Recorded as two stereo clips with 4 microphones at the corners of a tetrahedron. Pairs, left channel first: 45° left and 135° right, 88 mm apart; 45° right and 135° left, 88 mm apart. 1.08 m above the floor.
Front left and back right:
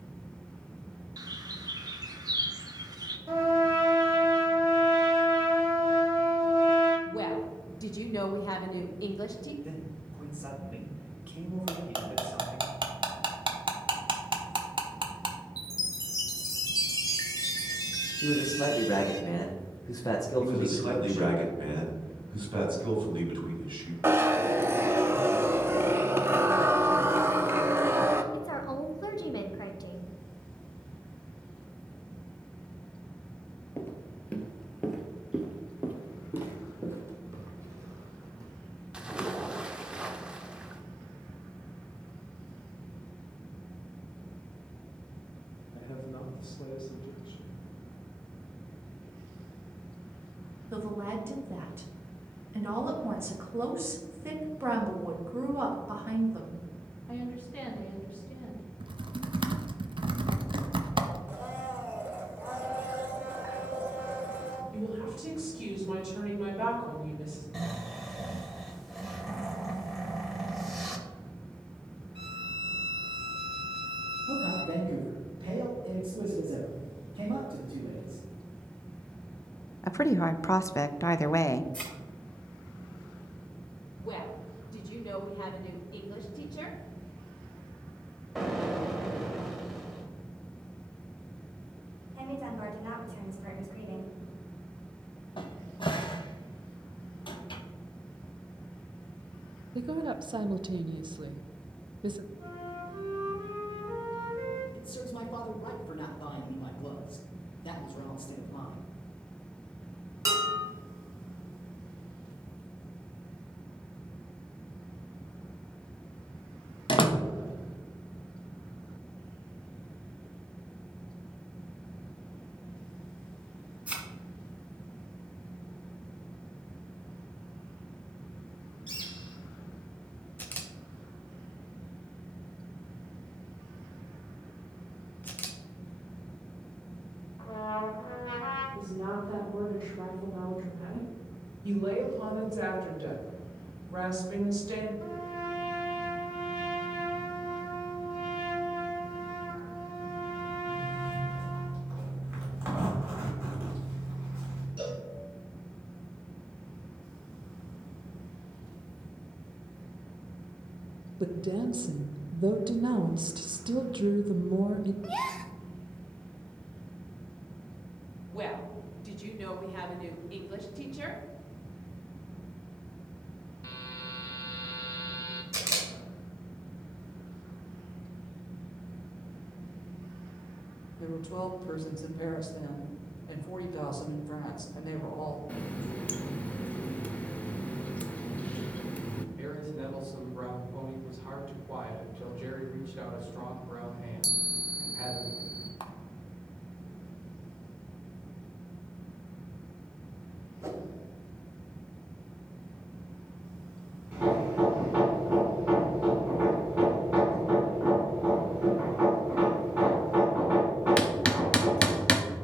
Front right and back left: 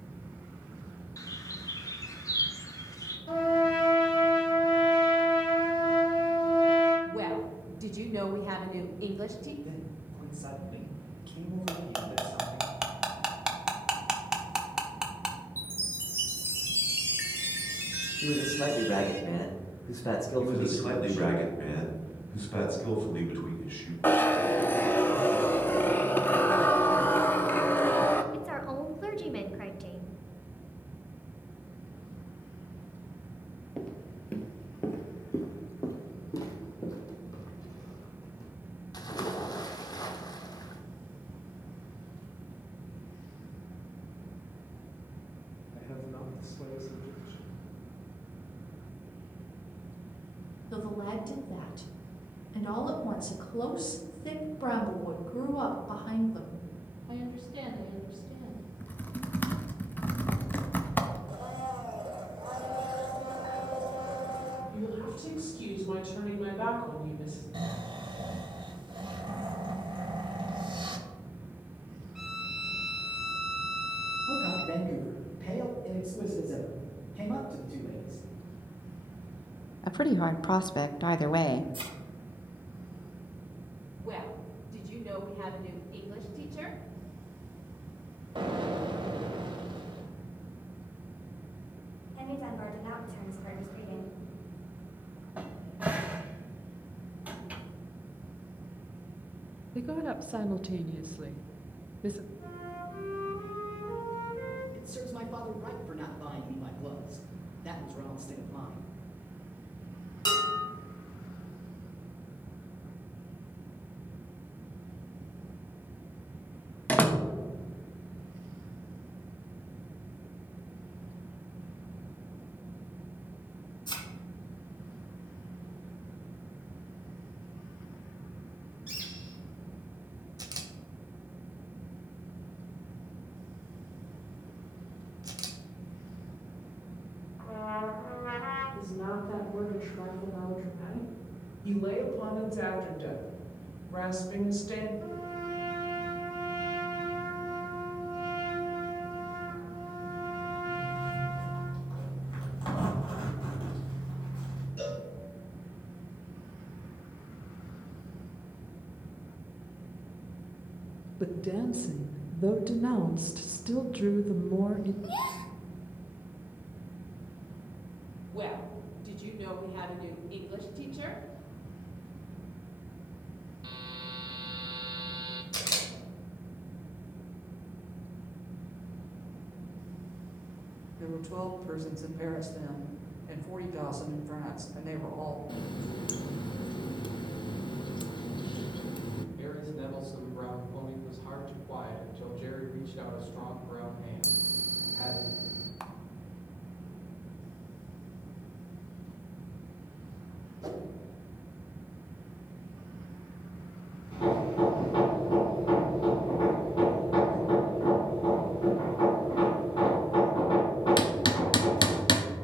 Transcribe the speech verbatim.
Well, did you know we have a new English teacher? Then, quite suddenly, came over here with something. He was a slightly ragged man who spat skillfully. He was a slightly ragged man who spat skillfully between his shoes. It's our own clergyman, cried Jane. I have not the slightest objection. Though the lad did that, and all at once a close, thick bramblewood grew up behind them. I understand, I understand. You will have to excuse my turning my back on you, Missus Pocock Vancouver, pale and exquisite as ever, came up to the two ladies. A pretty hard prospect either way. Well, did you know we have a new English teacher? Henry Dunbar did not return his partner's greeting. They got up simultaneously. Missus It serves my father right for not buying me my gloves. That was wrong state of mind. Is not that word a trifle melodramatic? He lay upon its after death, grasping a stand. But dancing, though denounced, still drew the more in. Well, did you know we have a new English teacher? There were twelve persons in Paris then, and forty thousand in France, and they were all Harry's nettlesome brown pony was hard to quiet until Jerry reached out a strong brown hand and patted him.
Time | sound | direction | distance
1.2 | a bird | 95° right | 0.9 m
3.3 | a trumpet | 75° right | 3 m
7.1 | a woman speaking | 85° left | 1.3 m
9.6 | a man speaking | 150° left | 2.0 m
11.7 | cutlery clinking | 140° right | 1.2 m
15.6 | a chime | 75° left | 1.4 m
18.2 | a man speaking | straight ahead | 1.1 m
20.4 | a man speaking | 110° right | 4 m
24.0 | a zipper | 100° right | 0.6 m
28.3 | a woman speaking | 40° left | 1.0 m
33.8 | footsteps | 30° left | 1.1 m
38.9 | a splash | 60° right | 0.9 m
45.7 | a man speaking | 20° left | 1.2 m
50.7 | a woman speaking | 75° right | 2 m
57.1 | a woman speaking | 115° left | 1.8 m
58.8 | typing on a keyboard | 115° right | 0.7 m
61.3 | a blender | 155° left | 1.9 m
64.7 | a woman speaking | 65° right | 3.5 m
67.5 | snoring | 135° left | 1.4 m
72.2 | a violin | 140° right | 1.1 m
74.3 | a man speaking | 120° right | 2 m
79.8 | a woman speaking | 10° right | 0.5 m
81.7 | a thud | 120° left | 3 m
84.0 | a woman speaking | 85° left | 1.7 m
88.3 | an explosion | 135° left | 1.5 m
92.2 | a woman speaking | 85° right | 4.5 m
95.4 | a cupboard door | 65° left | 0.9 m
99.8 | a woman speaking | 155° right | 0.6 m
102.4 | a flute | 100° right | 3.5 m
104.7 | a man speaking | 60° left | 2.5 m
110.2 | dishes clattering | 85° right | 3.5 m
116.9 | a door slam | 30° left | 0.9 m
123.9 | a thud | 65° right | 1.7 m
128.9 | a bird | 65° left | 2 m
130.4 | a camera shutter | 110° left | 1.1 m
137.4 | a trumpet | 25° left | 1.7 m
138.8 | a woman speaking | 110° right | 3 m
141.6 | a woman speaking | 90° right | 4 m
145.0 | a trumpet | 85° left | 2.5 m
150.7 | a zipper | 75° right | 4 m
154.8 | a cowbell | 110° right | 4.5 m
161.2 | a woman speaking | 155° right | 0.9 m
165.0 | a gasp | 35° right | 0.6 m
168.3 | a woman speaking | 130° left | 2 m
173.6 | a buzzer | 95° left | 0.8 m
175.5 | a camera shutter | 85° right | 2 m
181.0 | a woman speaking | 80° left | 1.8 m
185.5 | a running tap | 30° right | 0.6 m
189.3 | a man speaking | 70° right | 3.5 m
194.2 | a chime | 10° left | 0.9 m
195.8 | a camera shutter | 40° left | 0.8 m
200.6 | a whoosh | 170° left | 1.1 m
204.1 | hammering | 70° right | 3.5 m
211.0 | hammering | 30° right | 0.8 m